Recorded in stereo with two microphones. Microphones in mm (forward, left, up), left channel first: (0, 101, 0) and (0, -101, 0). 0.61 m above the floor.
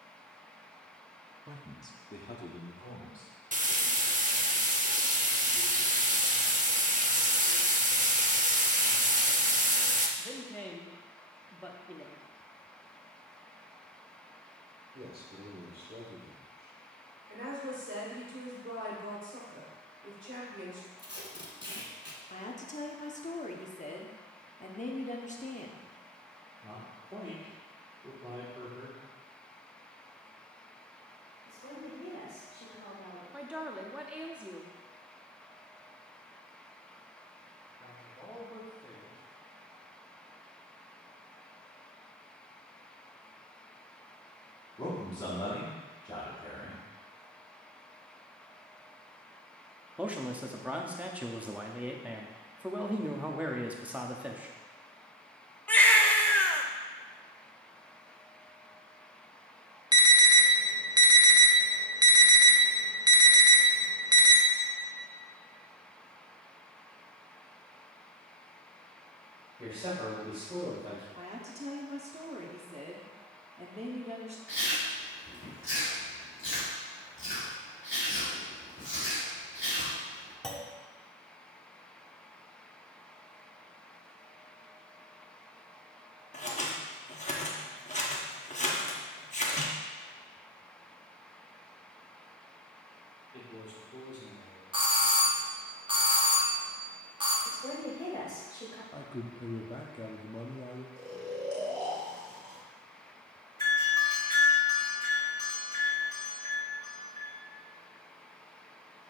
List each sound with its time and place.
1.5 s a man speaking: 20° right (ahead or behind), 0.7 m; by 3.3 s 75° left (ahead or behind), 2 m
3.5 s frying: 40° right (ahead or behind), 0.7 m
10.2 s a man speaking: 10° left (ahead or behind), 0.7 m
14.9 s a man speaking: 50° right (ahead or behind), 1.5 m
17.3 s a woman speaking: 70° right (ahead or behind), 2.0 m
21.0 s tape being pulled: 60° left (ahead or behind), 1.2 m
22.3 s a woman speaking: 35° left (ahead or behind), 0.8 m
26.6 s a man speaking: 15° right (ahead or behind), 1.6 m
31.4 s a woman speaking: 70° left (ahead or behind), 2 m
33.3 s a woman speaking: 5° right (ahead or behind), 0.8 m
37.8 s a man speaking: 20° left (ahead or behind), 1.2 m
44.8 s a man speaking: 20° left (ahead or behind), 1.6 m
50.0 s a man speaking: 5° right (ahead or behind), 0.7 m
55.7 s a baby crying: 10° left (ahead or behind), 0.6 m
59.9 s an alarm: 20° right (ahead or behind), 0.7 m
69.6 s a man speaking: 25° right (ahead or behind), 2.5 m
71.2 s a woman speaking: 30° right (ahead or behind), 1.0 m
74.5 s chewing: 80° left, 3 m
80.4 s a clunk: 5° left (ahead or behind), 0.8 m
86.3 s scissors: 35° left (ahead or behind), 0.9 m
93.3 s a man speaking: 35° left (ahead or behind), 1.9 m
94.7 s a doorbell: 25° right (ahead or behind), 1.1 m
97.5 s a woman speaking: 20° left (ahead or behind), 2.5 m
98.9 s a man speaking: 20° left (ahead or behind), 0.6 m
101.0 s snoring: 35° right (ahead or behind), 1.5 m
103.6 s a doorbell: 20° left (ahead or behind), 1.9 m